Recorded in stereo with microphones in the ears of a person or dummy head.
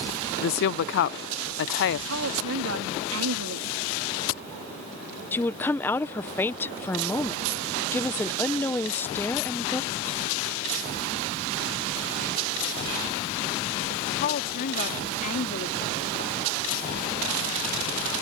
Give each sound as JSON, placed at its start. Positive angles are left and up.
{"t": 0.4, "sound": "a woman speaking", "side_deg": 60}
{"t": 2.1, "sound": "a woman speaking", "side_deg": -90}
{"t": 5.3, "sound": "a woman speaking", "side_deg": 10}
{"t": 14.2, "sound": "a woman speaking", "side_deg": 50}